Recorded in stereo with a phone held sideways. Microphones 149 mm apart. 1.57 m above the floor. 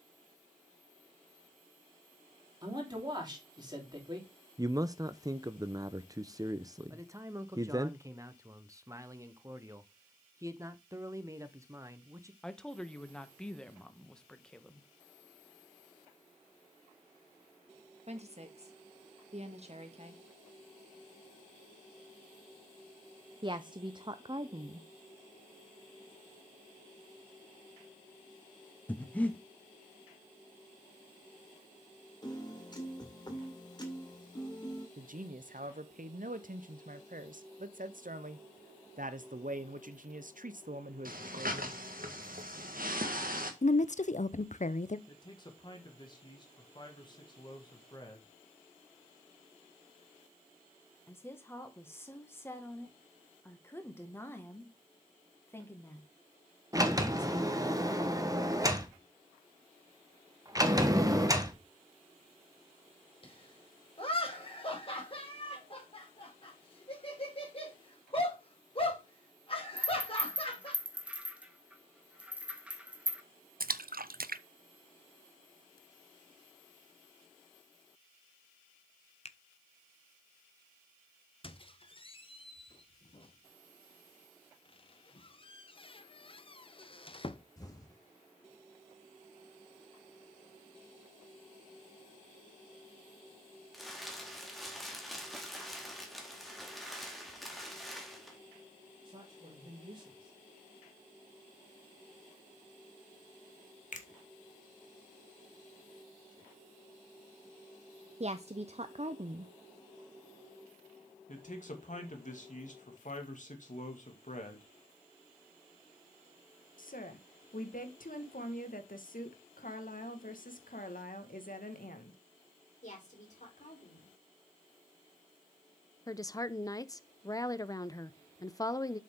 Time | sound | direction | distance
2.6 | a man speaking | 30° right (ahead or behind) | 3.5 m
4.6 | a man speaking | 25° right (ahead or behind) | 0.5 m
6.9 | a man speaking | 20° right (ahead or behind) | 1.0 m
12.4 | a woman speaking | 5° left (ahead or behind) | 1.1 m
18.1 | a woman speaking | 45° right (ahead or behind) | 1.7 m
23.4 | a woman speaking | 30° right (ahead or behind) | 0.6 m
28.9 | breathing | 10° left (ahead or behind) | 1.0 m
32.2 | a piano | 30° left (ahead or behind) | 2 m
35.0 | a man speaking | 65° right (ahead or behind) | 0.6 m
41.0 | breathing | 70° right (ahead or behind) | 1.5 m
43.6 | a woman speaking | 55° left (ahead or behind) | 0.6 m
45.1 | a man speaking | 30° left (ahead or behind) | 1.9 m
51.1 | a woman speaking | 15° left (ahead or behind) | 1.9 m
56.7 | a sliding door | 25° right (ahead or behind) | 1.2 m
63.2 | laughter | 40° left (ahead or behind) | 4.5 m
69.8 | a rattle | 10° right (ahead or behind) | 1.4 m
73.6 | a splash | 80° right | 0.5 m
79.2 | a finger snap | 45° left (ahead or behind) | 0.6 m
81.4 | a squeak | 35° left (ahead or behind) | 0.7 m
87.6 | an explosion | 25° left (ahead or behind) | 2 m
93.7 | crumpling | centre (ahead or behind) | 2 m
99.0 | a man speaking | 40° right (ahead or behind) | 3 m
103.9 | a finger snap | 55° left (ahead or behind) | 1.3 m
108.2 | a woman speaking | 45° right (ahead or behind) | 0.6 m
111.3 | a man speaking | 55° left (ahead or behind) | 2.5 m
116.8 | a woman speaking | 65° left (ahead or behind) | 1.7 m
122.8 | a woman speaking | 55° left (ahead or behind) | 4 m
126.1 | a woman speaking | 25° left (ahead or behind) | 0.6 m